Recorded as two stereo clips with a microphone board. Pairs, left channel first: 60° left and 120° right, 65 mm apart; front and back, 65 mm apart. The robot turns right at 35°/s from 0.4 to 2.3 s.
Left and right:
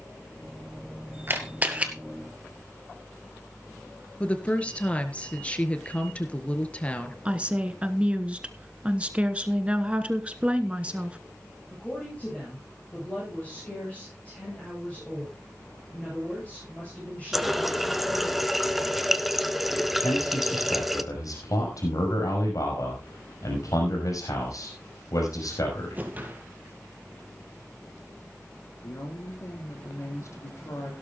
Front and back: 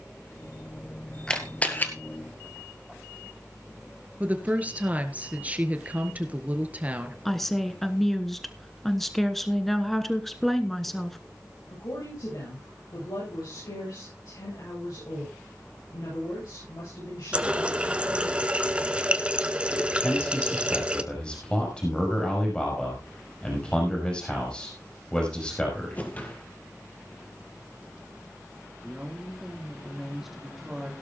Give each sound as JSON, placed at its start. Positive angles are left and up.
{"t": 1.3, "sound": "a camera shutter", "azimuth_deg": -75, "distance_m": 1.7}
{"t": 4.2, "sound": "a woman speaking", "azimuth_deg": 120, "distance_m": 1.6}
{"t": 7.2, "sound": "a woman speaking", "azimuth_deg": -80, "distance_m": 1.2}
{"t": 11.7, "sound": "a woman speaking", "azimuth_deg": -5, "distance_m": 9.0}
{"t": 17.3, "sound": "a running tap", "azimuth_deg": 150, "distance_m": 0.8}
{"t": 20.0, "sound": "a man speaking", "azimuth_deg": 75, "distance_m": 5.5}
{"t": 25.9, "sound": "a whoosh", "azimuth_deg": -60, "distance_m": 2.5}
{"t": 28.8, "sound": "a woman speaking", "azimuth_deg": 90, "distance_m": 4.0}